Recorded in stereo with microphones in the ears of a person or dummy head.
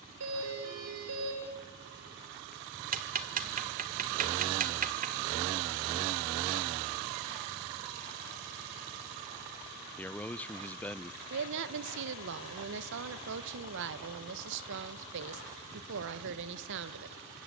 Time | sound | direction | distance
0.2 | a doorbell | 80° right | 6 m
2.9 | ticking | 40° right (ahead or behind) | 1.3 m
10.0 | a man speaking | 10° left (ahead or behind) | 0.6 m
11.3 | a woman speaking | 65° right (ahead or behind) | 1.3 m